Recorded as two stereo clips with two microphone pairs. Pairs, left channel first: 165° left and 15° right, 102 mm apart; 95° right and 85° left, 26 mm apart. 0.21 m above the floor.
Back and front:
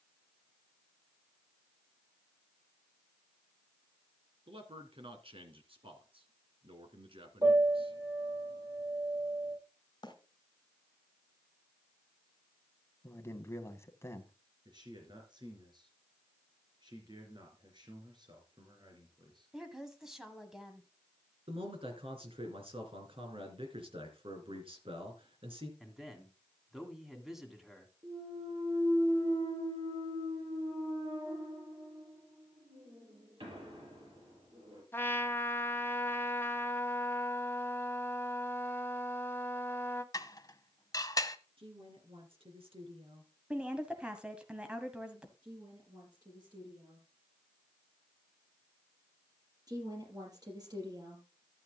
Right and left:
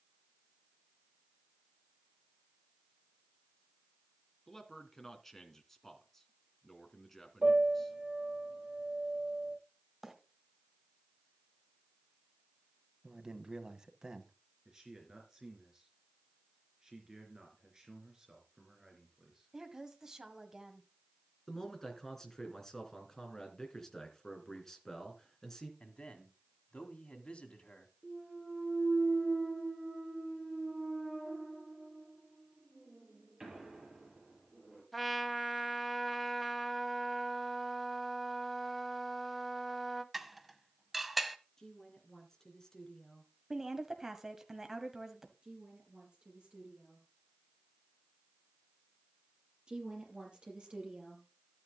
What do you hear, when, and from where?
4.5 s a man speaking: 15° right, 2 m
7.4 s a piano: 35° left, 6.5 m
10.0 s a bird: 160° left, 2.0 m
13.0 s a man speaking: 120° left, 1.2 m
14.7 s a man speaking: 25° left, 3.5 m
19.5 s a woman speaking: 65° left, 1.7 m
21.5 s a man speaking: 20° right, 3 m
25.8 s a man speaking: 100° right, 2 m
28.0 s a clunk: 20° left, 5.5 m
34.9 s a trumpet: straight behind, 0.8 m
40.1 s dishes clattering: 170° left, 0.7 m
41.6 s a woman speaking: 25° right, 3 m
43.5 s a woman speaking: 45° left, 1.1 m
45.4 s a woman speaking: 30° left, 5.5 m
49.7 s a woman speaking: 35° left, 5 m